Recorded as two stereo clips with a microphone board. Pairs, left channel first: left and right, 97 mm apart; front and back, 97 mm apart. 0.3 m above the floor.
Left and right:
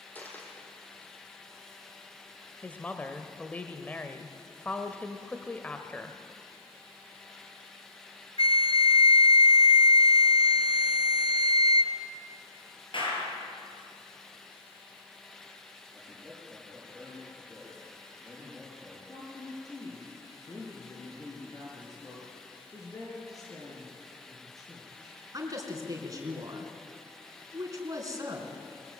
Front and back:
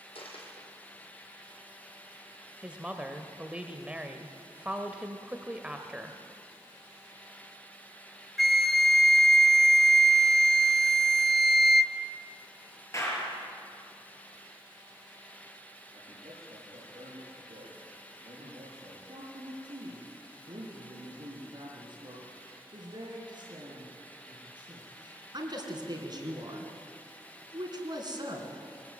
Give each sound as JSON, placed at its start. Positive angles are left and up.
{"t": 0.1, "sound": "a dropped coin", "azimuth_deg": 20, "distance_m": 4.5}
{"t": 2.6, "sound": "a woman speaking", "azimuth_deg": 125, "distance_m": 1.4}
{"t": 8.4, "sound": "a flute", "azimuth_deg": 90, "distance_m": 1.0}
{"t": 12.9, "sound": "a clap", "azimuth_deg": 60, "distance_m": 6.5}
{"t": 15.9, "sound": "a man speaking", "azimuth_deg": -175, "distance_m": 8.0}
{"t": 19.1, "sound": "a woman speaking", "azimuth_deg": 145, "distance_m": 5.0}
{"t": 25.3, "sound": "a woman speaking", "azimuth_deg": -140, "distance_m": 4.0}